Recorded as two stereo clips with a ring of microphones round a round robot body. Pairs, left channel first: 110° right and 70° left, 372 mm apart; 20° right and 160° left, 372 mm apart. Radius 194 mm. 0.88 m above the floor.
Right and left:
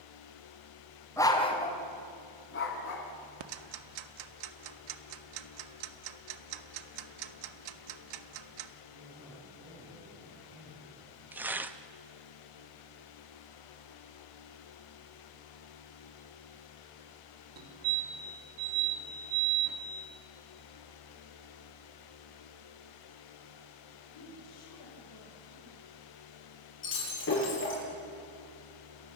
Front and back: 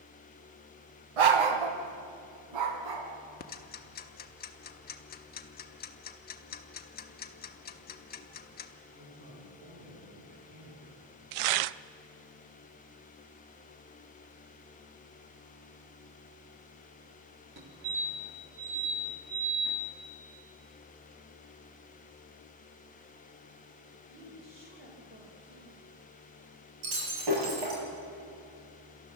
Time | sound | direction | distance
1.2 | a dog barking | 165° left | 2.0 m
3.4 | ticking | 45° left | 1.0 m
8.9 | a man speaking | 140° left | 8 m
11.3 | tearing paper | 155° left | 0.5 m
17.6 | a fire alarm | 100° left | 3.5 m
24.1 | a woman speaking | 145° right | 3.5 m
26.8 | breaking glass | 170° right | 7.5 m